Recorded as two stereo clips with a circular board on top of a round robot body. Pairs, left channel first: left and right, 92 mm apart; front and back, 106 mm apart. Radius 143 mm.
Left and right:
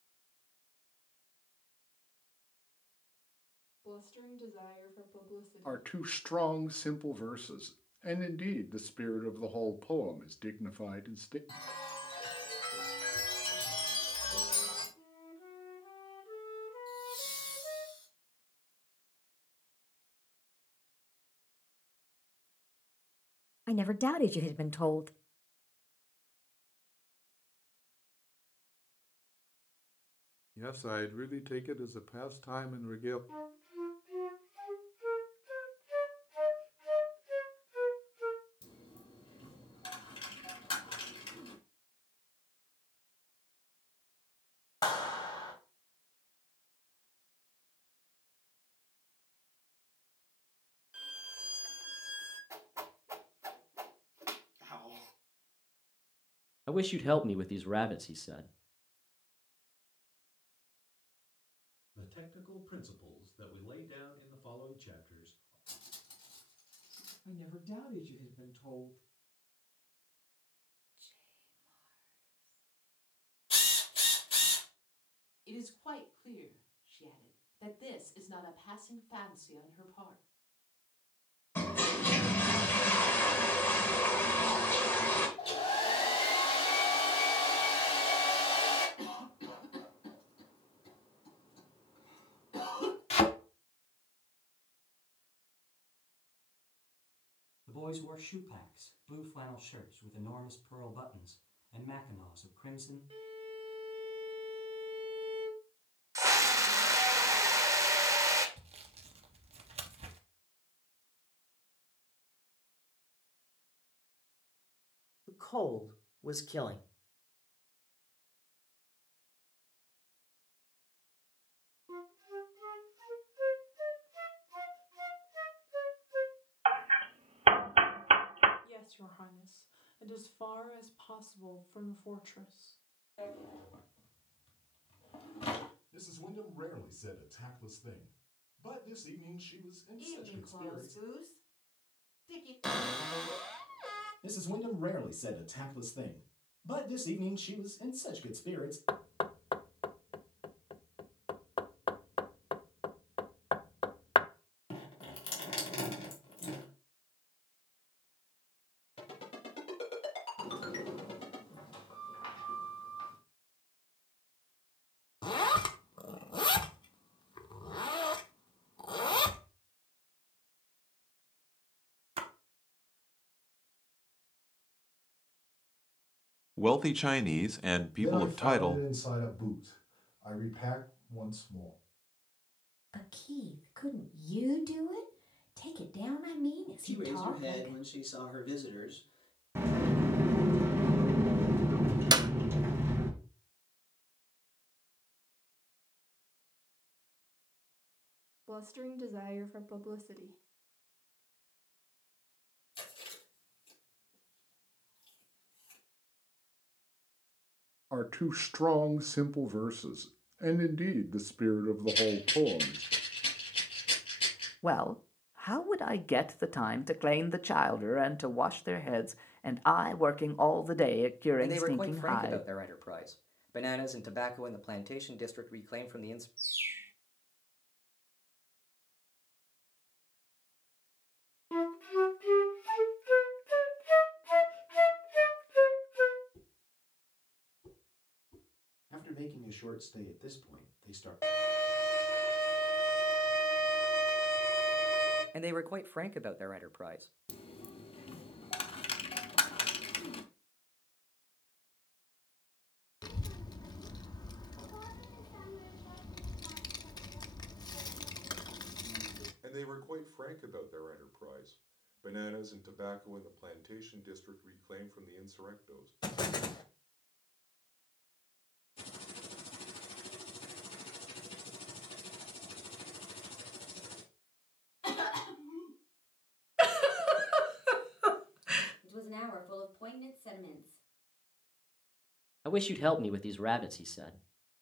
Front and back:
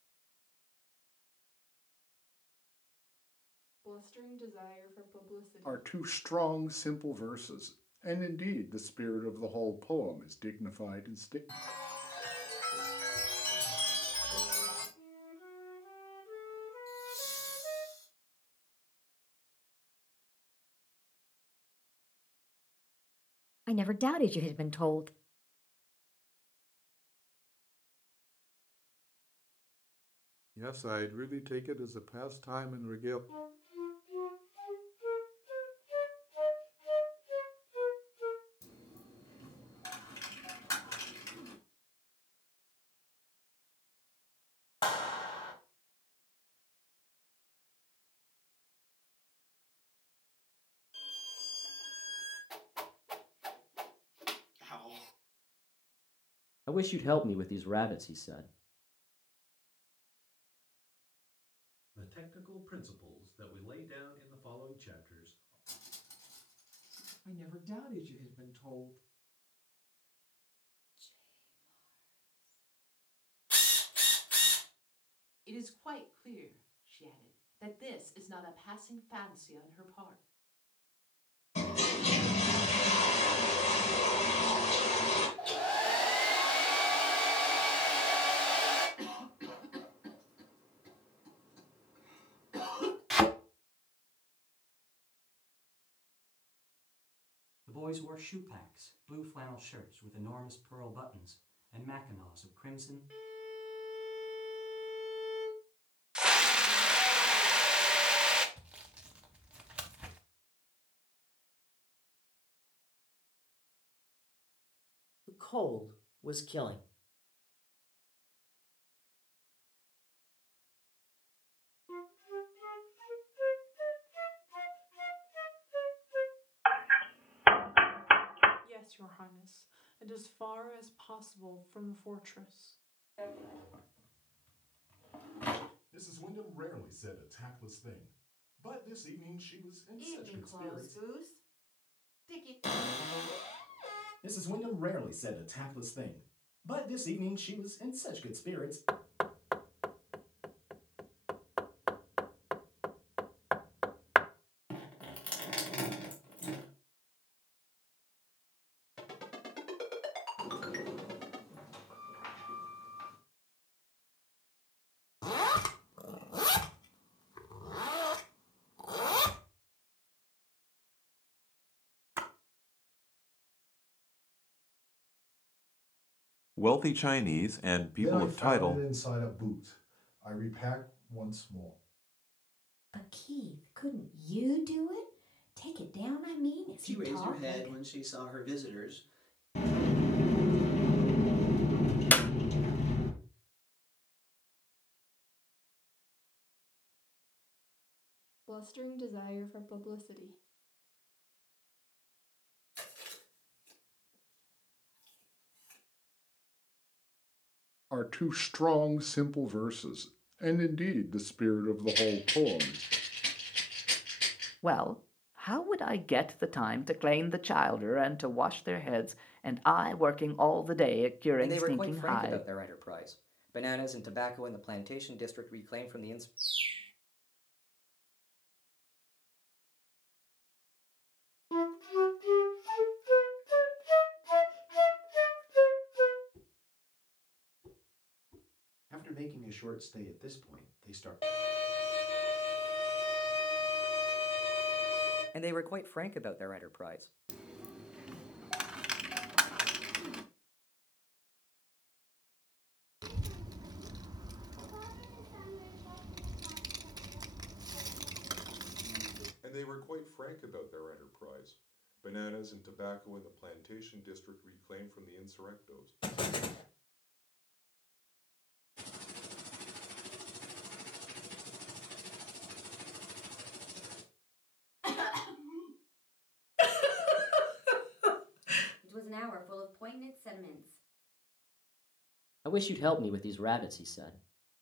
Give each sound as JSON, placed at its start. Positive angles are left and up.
{"t": 3.8, "sound": "a woman speaking", "azimuth_deg": 80, "distance_m": 4.0}
{"t": 5.7, "sound": "a man speaking", "azimuth_deg": 30, "distance_m": 1.3}
{"t": 11.5, "sound": "a chime", "azimuth_deg": 70, "distance_m": 5.0}
{"t": 15.0, "sound": "a flute", "azimuth_deg": 60, "distance_m": 2.5}
{"t": 16.9, "sound": "laughter", "azimuth_deg": 55, "distance_m": 3.0}
{"t": 23.7, "sound": "a woman speaking", "azimuth_deg": 60, "distance_m": 0.7}
{"t": 30.6, "sound": "a man speaking", "azimuth_deg": 135, "distance_m": 1.0}
{"t": 33.3, "sound": "a flute", "azimuth_deg": -5, "distance_m": 1.9}
{"t": 38.6, "sound": "a dropped coin", "azimuth_deg": 65, "distance_m": 4.0}
{"t": 44.8, "sound": "a clap", "azimuth_deg": 45, "distance_m": 3.0}
{"t": 50.9, "sound": "a violin", "azimuth_deg": -15, "distance_m": 1.8}
{"t": 52.5, "sound": "a whoosh", "azimuth_deg": -95, "distance_m": 1.2}
{"t": 56.7, "sound": "a man speaking", "azimuth_deg": 5, "distance_m": 0.8}
{"t": 62.0, "sound": "a man speaking", "azimuth_deg": 70, "distance_m": 6.0}
{"t": 65.7, "sound": "cutlery clinking", "azimuth_deg": 65, "distance_m": 4.0}
{"t": 67.2, "sound": "a woman speaking", "azimuth_deg": 90, "distance_m": 5.0}
{"t": 71.0, "sound": "whispering", "azimuth_deg": -25, "distance_m": 2.0}
{"t": 73.5, "sound": "a drill", "azimuth_deg": 75, "distance_m": 3.5}
{"t": 75.5, "sound": "a woman speaking", "azimuth_deg": 80, "distance_m": 3.5}
{"t": 81.5, "sound": "a toilet flushing", "azimuth_deg": 20, "distance_m": 2.5}
{"t": 85.4, "sound": "a hair dryer", "azimuth_deg": 80, "distance_m": 3.0}
{"t": 89.0, "sound": "a cough", "azimuth_deg": 95, "distance_m": 5.5}
{"t": 93.1, "sound": "a thud", "azimuth_deg": 90, "distance_m": 1.7}
{"t": 97.7, "sound": "a man speaking", "azimuth_deg": 100, "distance_m": 4.0}
{"t": 103.1, "sound": "a violin", "azimuth_deg": -100, "distance_m": 1.5}
{"t": 106.2, "sound": "a scream", "azimuth_deg": -105, "distance_m": 1.5}
{"t": 108.6, "sound": "sawing", "azimuth_deg": -100, "distance_m": 0.5}
{"t": 115.3, "sound": "a woman speaking", "azimuth_deg": 40, "distance_m": 1.5}
{"t": 121.9, "sound": "a flute", "azimuth_deg": -60, "distance_m": 1.4}
{"t": 126.7, "sound": "hammering", "azimuth_deg": -95, "distance_m": 1.1}
{"t": 128.6, "sound": "a woman speaking", "azimuth_deg": 85, "distance_m": 2.0}
{"t": 133.2, "sound": "a drawer", "azimuth_deg": 75, "distance_m": 2.0}
{"t": 135.9, "sound": "a man speaking", "azimuth_deg": 75, "distance_m": 6.0}
{"t": 140.0, "sound": "a woman speaking", "azimuth_deg": 80, "distance_m": 5.0}
{"t": 142.6, "sound": "a cupboard door", "azimuth_deg": 5, "distance_m": 2.5}
{"t": 144.2, "sound": "a man speaking", "azimuth_deg": 70, "distance_m": 3.5}
{"t": 148.9, "sound": "knocking", "azimuth_deg": 90, "distance_m": 0.5}
{"t": 154.7, "sound": "dripping", "azimuth_deg": 75, "distance_m": 3.0}
{"t": 159.0, "sound": "a ringtone", "azimuth_deg": 85, "distance_m": 5.0}
{"t": 160.4, "sound": "a sliding door", "azimuth_deg": 60, "distance_m": 3.0}
{"t": 165.2, "sound": "a zipper", "azimuth_deg": 50, "distance_m": 0.9}
{"t": 172.2, "sound": "a splash", "azimuth_deg": -110, "distance_m": 0.7}
{"t": 176.6, "sound": "a man speaking", "azimuth_deg": -10, "distance_m": 0.8}
{"t": 178.0, "sound": "a man speaking", "azimuth_deg": 60, "distance_m": 4.0}
{"t": 182.9, "sound": "a woman speaking", "azimuth_deg": 50, "distance_m": 3.5}
{"t": 186.8, "sound": "a man speaking", "azimuth_deg": 85, "distance_m": 5.0}
{"t": 189.6, "sound": "a sliding door", "azimuth_deg": -25, "distance_m": 1.4}
{"t": 192.1, "sound": "a clap", "azimuth_deg": -70, "distance_m": 0.9}
{"t": 198.5, "sound": "a woman speaking", "azimuth_deg": -35, "distance_m": 1.5}
{"t": 202.8, "sound": "chewing", "azimuth_deg": 75, "distance_m": 5.0}
{"t": 207.9, "sound": "a man speaking", "azimuth_deg": -85, "distance_m": 0.7}
{"t": 211.9, "sound": "a rattle", "azimuth_deg": 80, "distance_m": 4.5}
{"t": 214.6, "sound": "a man speaking", "azimuth_deg": 60, "distance_m": 0.7}
{"t": 221.4, "sound": "a man speaking", "azimuth_deg": 45, "distance_m": 1.4}
{"t": 226.4, "sound": "a bird", "azimuth_deg": -150, "distance_m": 0.6}
{"t": 231.5, "sound": "a flute", "azimuth_deg": 25, "distance_m": 1.7}
{"t": 236.3, "sound": "a whoosh", "azimuth_deg": 80, "distance_m": 6.0}
{"t": 238.9, "sound": "a man speaking", "azimuth_deg": 80, "distance_m": 3.5}
{"t": 241.2, "sound": "a violin", "azimuth_deg": 30, "distance_m": 2.5}
{"t": 245.3, "sound": "a man speaking", "azimuth_deg": -50, "distance_m": 0.7}
{"t": 247.3, "sound": "a dropped coin", "azimuth_deg": 95, "distance_m": 0.9}
{"t": 253.0, "sound": "a child speaking", "azimuth_deg": 130, "distance_m": 0.6}
{"t": 259.4, "sound": "a man speaking", "azimuth_deg": -50, "distance_m": 1.8}
{"t": 266.0, "sound": "an explosion", "azimuth_deg": 45, "distance_m": 0.9}
{"t": 268.8, "sound": "typing on a keyboard", "azimuth_deg": 75, "distance_m": 4.5}
{"t": 274.8, "sound": "a cough", "azimuth_deg": 70, "distance_m": 5.0}
{"t": 276.6, "sound": "a giggle", "azimuth_deg": -10, "distance_m": 1.3}
{"t": 278.8, "sound": "a woman speaking", "azimuth_deg": 75, "distance_m": 5.5}
{"t": 282.4, "sound": "a man speaking", "azimuth_deg": 10, "distance_m": 1.2}